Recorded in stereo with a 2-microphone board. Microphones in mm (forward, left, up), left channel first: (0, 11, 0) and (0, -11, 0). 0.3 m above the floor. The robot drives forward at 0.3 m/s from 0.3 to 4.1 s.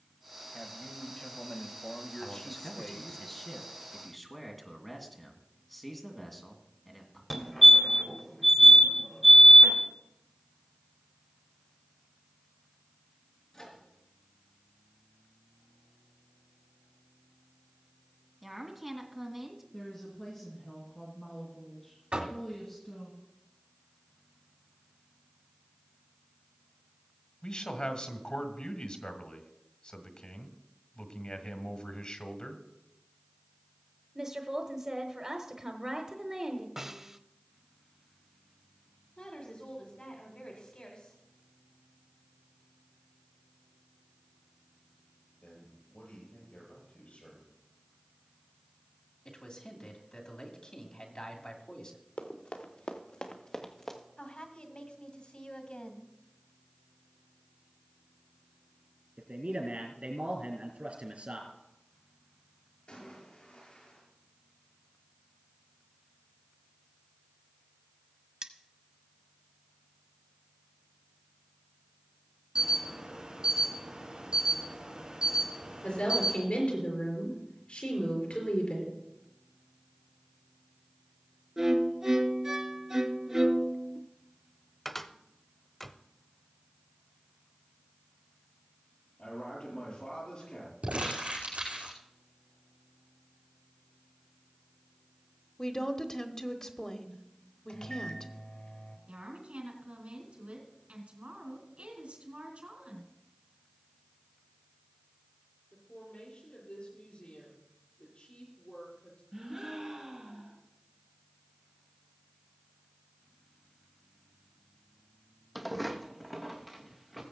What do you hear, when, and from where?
0.5 s a man speaking: 25° left (ahead or behind), 1.3 m; by 3.2 s 30° left (ahead or behind), 1.1 m
2.2 s a man speaking: 5° left (ahead or behind), 1.5 m
7.3 s a fire alarm: centre (ahead or behind), 2 m
13.5 s a microwave: 25° left (ahead or behind), 4 m
18.4 s a woman speaking: 10° right (ahead or behind), 2 m
19.7 s a woman speaking: 15° left (ahead or behind), 2.5 m
22.1 s knocking: 55° right (ahead or behind), 1.8 m
27.4 s a man speaking: 45° left (ahead or behind), 1.8 m
34.1 s a woman speaking: 30° right (ahead or behind), 1.2 m
36.8 s a snare drum: 20° right (ahead or behind), 0.5 m
39.2 s a woman speaking: 55° left (ahead or behind), 1.7 m
45.4 s a man speaking: 70° left (ahead or behind), 7.5 m
49.2 s a man speaking: 40° left (ahead or behind), 2 m
52.2 s running footsteps: 75° left (ahead or behind), 2.5 m; by 54.0 s 15° left (ahead or behind), 1.8 m
54.2 s a woman speaking: 55° left (ahead or behind), 2 m
59.2 s a man speaking: 70° right (ahead or behind), 3.5 m
62.9 s a splash: 55° left (ahead or behind), 6 m
68.4 s cutlery clinking: 40° right (ahead or behind), 1.0 m
72.5 s an alarm: 40° right (ahead or behind), 5.5 m
75.8 s a woman speaking: 60° left (ahead or behind), 5.5 m
81.6 s a violin: 25° right (ahead or behind), 0.6 m
84.8 s a cupboard door: 10° left (ahead or behind), 0.6 m
89.2 s a man speaking: 45° left (ahead or behind), 8 m
90.8 s crumpling: 85° right, 5.5 m
95.6 s a woman speaking: 25° left (ahead or behind), 1.1 m
97.7 s a microwave: 50° left (ahead or behind), 1.8 m
99.1 s a woman speaking: 70° right (ahead or behind), 4 m
105.7 s a woman speaking: 55° left (ahead or behind), 6.5 m
109.3 s a gasp: 25° right (ahead or behind), 4.5 m
115.5 s footsteps: centre (ahead or behind), 0.8 m